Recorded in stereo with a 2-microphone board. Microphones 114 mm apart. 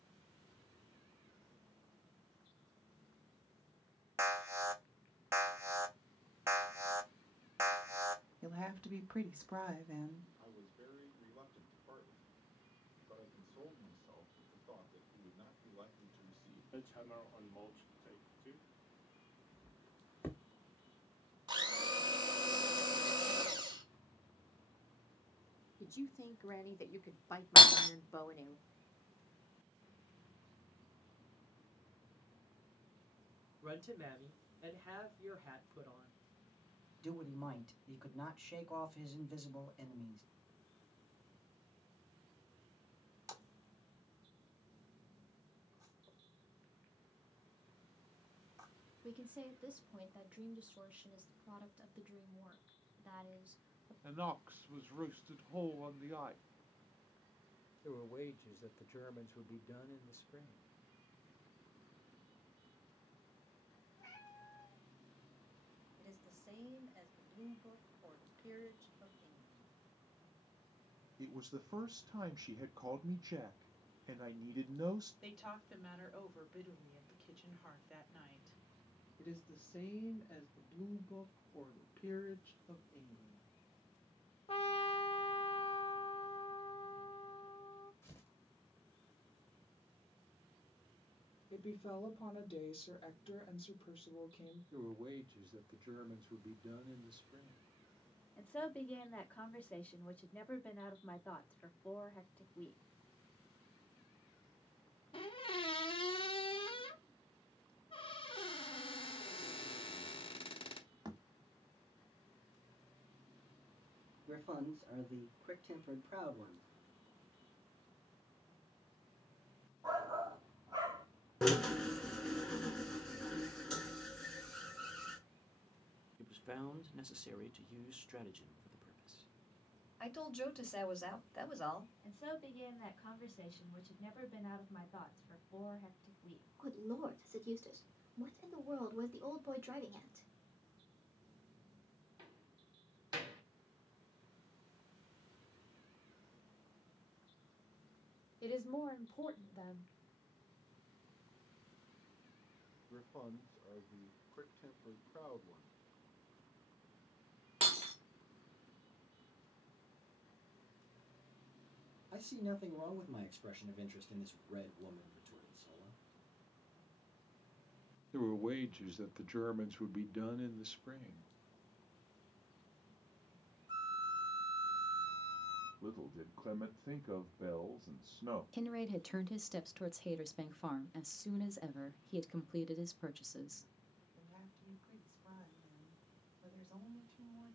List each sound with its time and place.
4.2 s an alarm: 25° right (ahead or behind), 0.6 m
8.4 s a woman speaking: 15° right (ahead or behind), 0.9 m
10.4 s a man speaking: 60° right (ahead or behind), 2 m
16.7 s hammering: 20° left (ahead or behind), 1.0 m
21.5 s a blender: 40° right (ahead or behind), 0.9 m
25.8 s a man speaking: 25° left (ahead or behind), 0.6 m
27.6 s breaking glass: 45° left (ahead or behind), 0.5 m
33.6 s a woman speaking: 30° right (ahead or behind), 1.4 m
37.0 s a man speaking: centre (ahead or behind), 1.6 m
43.3 s a splash: 30° right (ahead or behind), 1.0 m
49.0 s a woman speaking: 15° right (ahead or behind), 0.8 m
54.0 s a man speaking: 15° right (ahead or behind), 0.5 m
57.8 s a man speaking: 20° left (ahead or behind), 0.6 m
64.0 s a cat meowing: 30° left (ahead or behind), 2.5 m
66.0 s a woman speaking: 25° right (ahead or behind), 1.1 m
71.2 s a man speaking: 35° right (ahead or behind), 0.6 m
75.2 s a woman speaking: 5° right (ahead or behind), 1.4 m
79.2 s a woman speaking: 15° left (ahead or behind), 0.9 m
84.5 s a trumpet: 65° left (ahead or behind), 0.6 m
88.0 s tearing paper: 25° left (ahead or behind), 1.1 m
91.5 s a woman speaking: 50° left (ahead or behind), 2.5 m
94.7 s a man speaking: 45° right (ahead or behind), 1.2 m
98.4 s a woman speaking: 15° left (ahead or behind), 1.1 m
105.1 s a squeak: 50° left (ahead or behind), 0.6 m
111.0 s a thud: 40° right (ahead or behind), 0.9 m
114.3 s a man speaking: 65° right (ahead or behind), 1.8 m
119.8 s a shout: 35° right (ahead or behind), 0.8 m
121.4 s a drill: centre (ahead or behind), 1.3 m
126.2 s a man speaking: 10° right (ahead or behind), 0.6 m
130.0 s a woman speaking: 10° left (ahead or behind), 1.5 m
132.0 s a woman speaking: 55° left (ahead or behind), 2.5 m
136.6 s a woman speaking: 20° right (ahead or behind), 1.1 m
142.2 s a door slam: 40° right (ahead or behind), 1.6 m
148.4 s a woman speaking: 35° left (ahead or behind), 0.8 m
152.9 s a man speaking: 20° left (ahead or behind), 0.7 m
157.6 s breaking glass: 65° right (ahead or behind), 0.7 m
162.1 s a man speaking: 65° right (ahead or behind), 1.3 m
168.1 s a man speaking: 10° right (ahead or behind), 0.7 m
173.7 s a flute: 40° right (ahead or behind), 1.1 m
175.8 s a man speaking: 40° right (ahead or behind), 0.6 m
178.5 s a woman speaking: centre (ahead or behind), 0.5 m
184.2 s a woman speaking: 45° right (ahead or behind), 2 m